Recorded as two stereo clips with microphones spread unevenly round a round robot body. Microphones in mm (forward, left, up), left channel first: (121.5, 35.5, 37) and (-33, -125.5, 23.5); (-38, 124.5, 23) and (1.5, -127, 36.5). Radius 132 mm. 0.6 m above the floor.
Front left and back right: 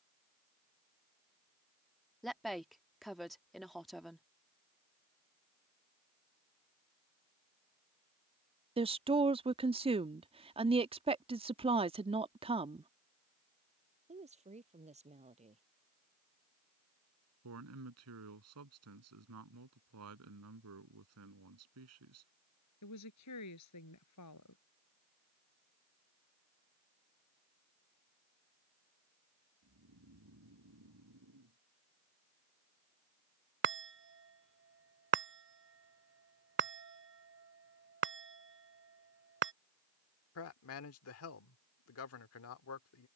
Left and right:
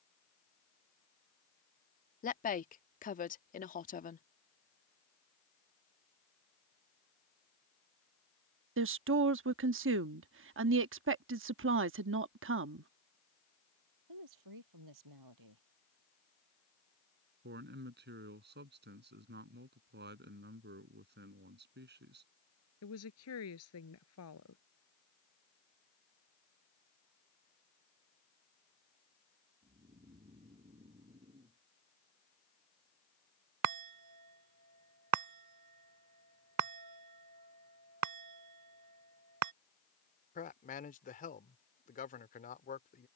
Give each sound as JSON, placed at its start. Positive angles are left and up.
{"t": 2.2, "sound": "a woman speaking", "azimuth_deg": 140}
{"t": 8.8, "sound": "a woman speaking", "azimuth_deg": -85}
{"t": 14.1, "sound": "a woman speaking", "azimuth_deg": -75}
{"t": 17.4, "sound": "a man speaking", "azimuth_deg": -130}
{"t": 22.8, "sound": "a woman speaking", "azimuth_deg": 65}
{"t": 29.6, "sound": "snoring", "azimuth_deg": -150}
{"t": 33.6, "sound": "a chime", "azimuth_deg": -95}
{"t": 40.4, "sound": "a man speaking", "azimuth_deg": 40}